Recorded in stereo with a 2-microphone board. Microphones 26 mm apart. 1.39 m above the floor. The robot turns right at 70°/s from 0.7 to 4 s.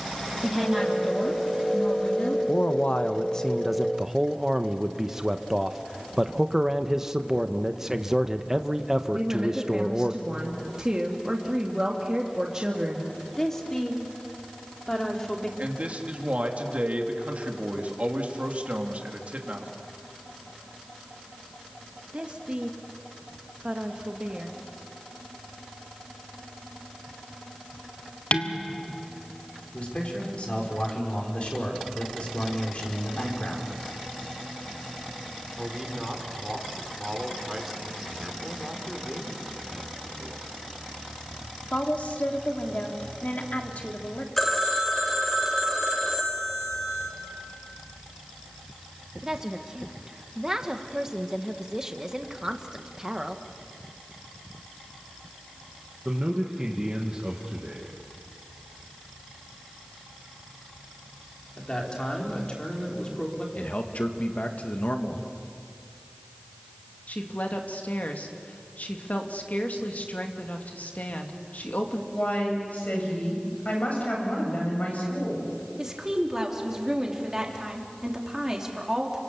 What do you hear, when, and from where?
0.4 s a woman speaking: 20° right, 3 m; by 2.4 s 95° left, 3 m
2.5 s a man speaking: 90° left, 0.9 m; by 10.1 s 160° right, 0.9 m
9.1 s a woman speaking: 25° right (ahead or behind), 2.0 m
13.4 s a woman speaking: 20° left (ahead or behind), 3 m
15.6 s a man speaking: 60° right (ahead or behind), 2.5 m
22.1 s a woman speaking: 45° right (ahead or behind), 2.0 m
28.3 s dishes clattering: 55° left (ahead or behind), 1.8 m
29.7 s a man speaking: 45° left (ahead or behind), 5 m
35.6 s a man speaking: 10° right (ahead or behind), 4 m
41.7 s a woman speaking: 65° left (ahead or behind), 2.5 m
44.4 s a phone ringing: 10° left (ahead or behind), 3 m
49.2 s a woman speaking: 25° right (ahead or behind), 1.6 m
56.0 s a man speaking: 30° right (ahead or behind), 1.7 m
61.6 s a man speaking: 40° left (ahead or behind), 4 m
63.5 s a man speaking: 60° left (ahead or behind), 2 m
67.1 s a woman speaking: 85° left, 2.5 m
72.1 s a woman speaking: 65° left (ahead or behind), 7.5 m
75.8 s a woman speaking: 25° right (ahead or behind), 3.5 m